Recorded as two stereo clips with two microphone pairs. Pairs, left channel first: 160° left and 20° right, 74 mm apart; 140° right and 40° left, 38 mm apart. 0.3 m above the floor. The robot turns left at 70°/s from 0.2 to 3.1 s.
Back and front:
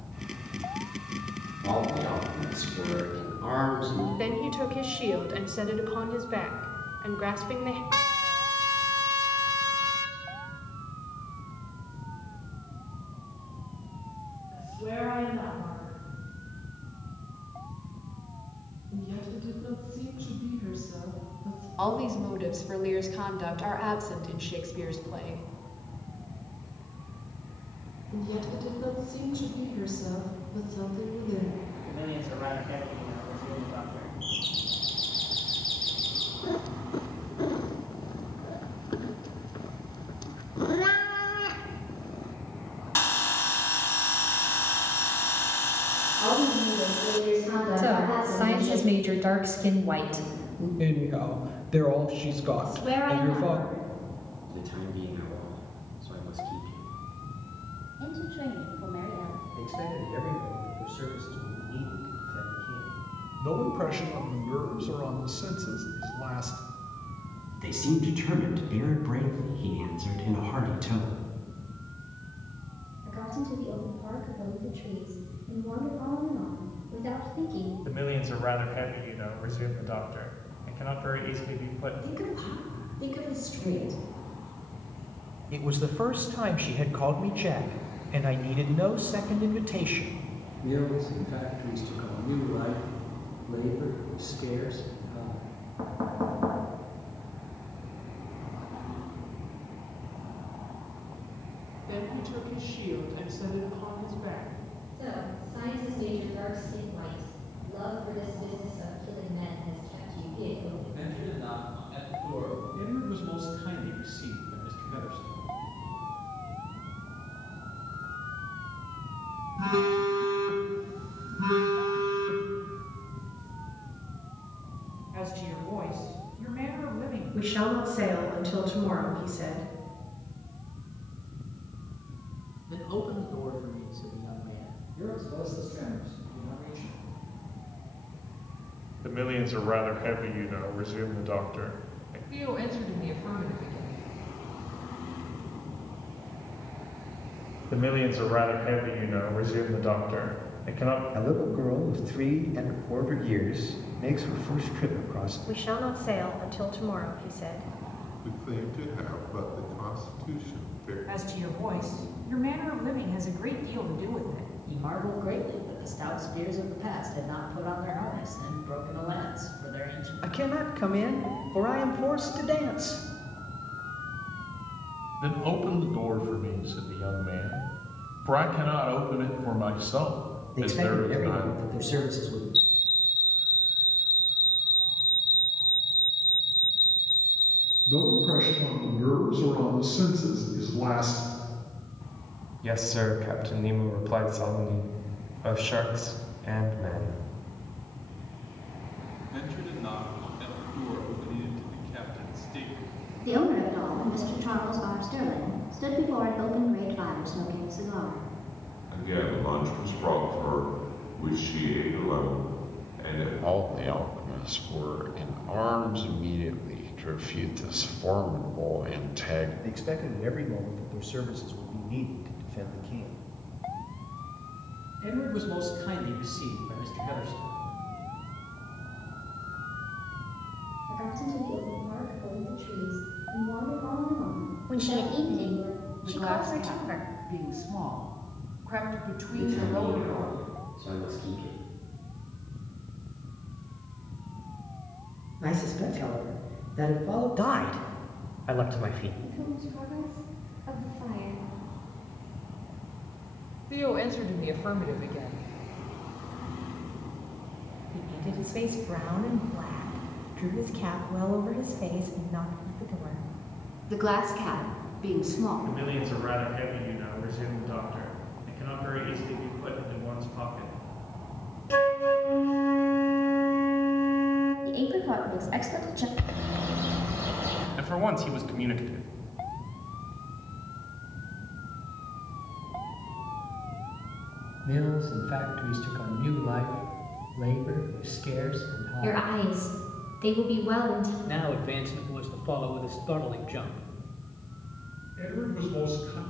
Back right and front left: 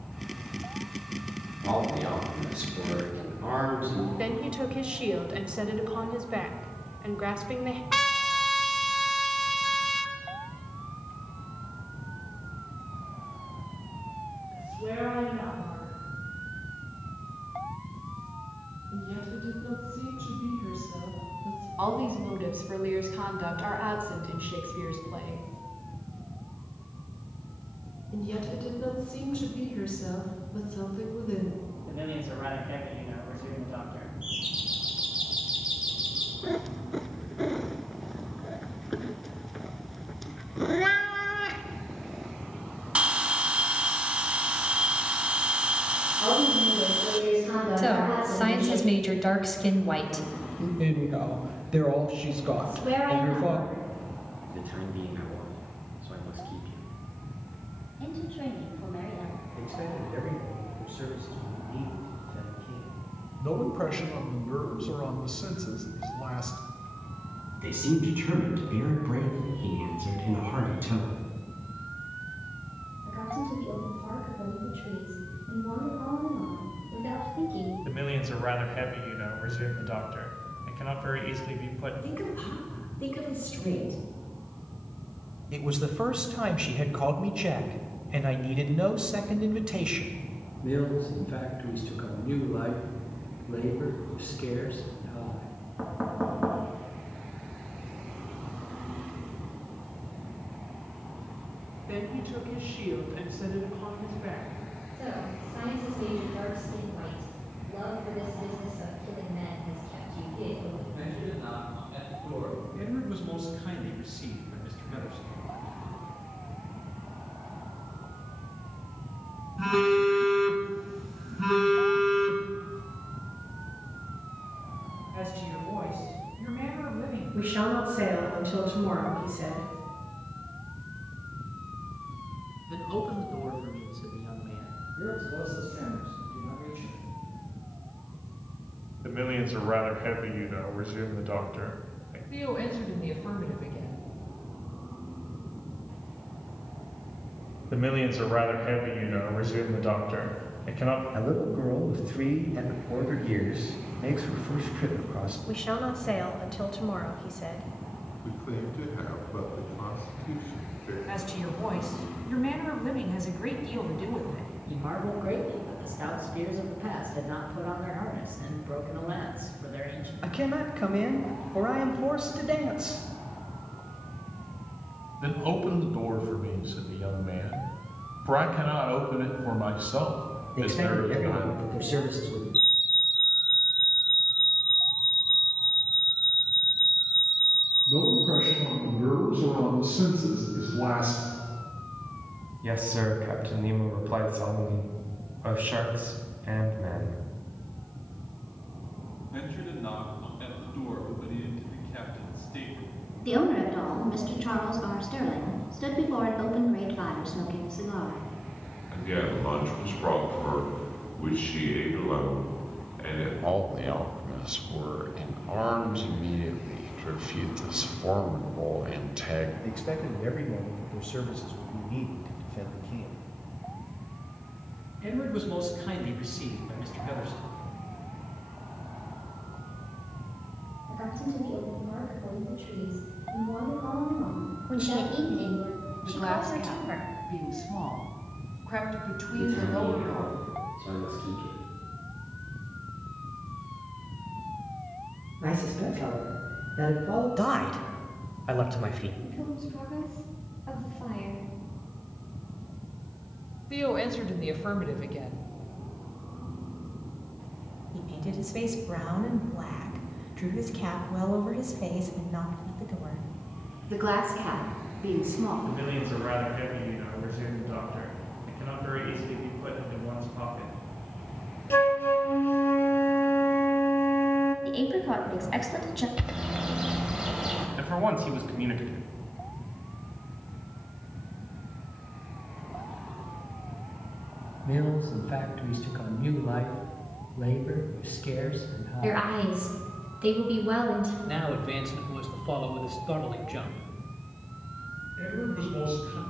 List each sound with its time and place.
1.6 s a man speaking: 170° left, 4 m; by 4.1 s 65° left, 4 m
4.2 s a woman speaking: 35° left, 1.0 m
7.9 s a trumpet: 55° right, 0.8 m
14.5 s a woman speaking: 90° left, 4 m
18.9 s a woman speaking: 45° left, 3 m
21.8 s a woman speaking: 70° left, 1.7 m
28.1 s a woman speaking: 165° left, 3 m
31.9 s a man speaking: 35° left, 5.5 m
34.2 s a doorbell: 85° left, 1.7 m
36.4 s a cat meowing: 140° left, 0.6 m
43.0 s a bell: 100° left, 0.6 m
46.2 s a woman speaking: 40° left, 4.5 m
47.8 s a woman speaking: 55° right, 1.4 m
50.8 s a woman speaking: 40° left, 1.2 m
52.6 s a woman speaking: 65° left, 3.5 m
54.5 s a man speaking: straight ahead, 3 m
58.0 s a woman speaking: 165° left, 1.8 m
59.5 s a man speaking: 85° left, 5 m
63.4 s a man speaking: 95° right, 1.4 m
67.5 s a woman speaking: 55° left, 3 m
73.0 s a woman speaking: 35° left, 6 m
77.8 s a man speaking: 130° left, 1.6 m
82.0 s a woman speaking: 175° right, 3 m
85.5 s a man speaking: 5° left, 1.0 m
90.6 s a man speaking: 175° right, 2.5 m
95.8 s knocking: 30° right, 2.5 m
101.9 s a woman speaking: 10° left, 2.5 m
105.0 s a woman speaking: 10° left, 4 m
110.9 s a man speaking: 45° left, 6 m
112.8 s a man speaking: 30° right, 2.5 m
119.6 s a phone buzzing: 50° right, 1.6 m
125.1 s a woman speaking: 50° left, 4.5 m
127.3 s a woman speaking: 65° left, 5.5 m
132.7 s a man speaking: 130° left, 2 m
135.0 s a man speaking: 45° left, 5.5 m
139.0 s a man speaking: 50° left, 1.4 m
142.3 s a woman speaking: 115° right, 1.7 m
147.7 s a man speaking: 140° left, 1.2 m
151.1 s a man speaking: 45° left, 1.7 m
155.5 s a woman speaking: straight behind, 0.9 m
158.2 s a man speaking: 125° right, 2.0 m
161.1 s a woman speaking: 55° right, 1.9 m
164.7 s a man speaking: 15° left, 3 m
170.2 s a man speaking: 75° left, 1.0 m
175.2 s a man speaking: 35° left, 1.5 m
180.6 s a man speaking: 20° left, 2.5 m
182.5 s a fire alarm: 105° right, 2.5 m
187.9 s a man speaking: 70° left, 3.5 m
192.6 s a man speaking: 65° left, 1.7 m
199.3 s a man speaking: 105° right, 2 m
203.2 s a woman speaking: 75° right, 3 m
208.9 s a man speaking: 170° left, 3 m
213.4 s a man speaking: 30° left, 0.9 m
219.6 s a man speaking: 110° right, 1.0 m
225.0 s a man speaking: 30° right, 2.5 m
230.9 s a woman speaking: 30° left, 6 m
234.7 s a woman speaking: 40° left, 1.3 m
236.1 s a woman speaking: 70° right, 2 m
239.3 s a man speaking: 50° left, 6 m
245.4 s a man speaking: 70° left, 5 m
247.4 s a man speaking: 160° left, 1.2 m
249.2 s a woman speaking: 80° right, 1.7 m
253.7 s a woman speaking: 155° left, 1.0 m
257.9 s a woman speaking: 40° right, 1.5 m
263.9 s a woman speaking: 60° left, 3 m
265.6 s a man speaking: 55° left, 4 m
271.7 s a flute: 145° right, 0.7 m
274.6 s a woman speaking: 50° right, 1.8 m
276.2 s a bird: 10° right, 1.4 m
277.8 s a man speaking: 65° left, 1.4 m
284.6 s a man speaking: 135° right, 1.7 m
289.0 s a woman speaking: 90° left, 3 m
291.2 s a man speaking: 120° left, 1.0 m
295.2 s a man speaking: 95° left, 4 m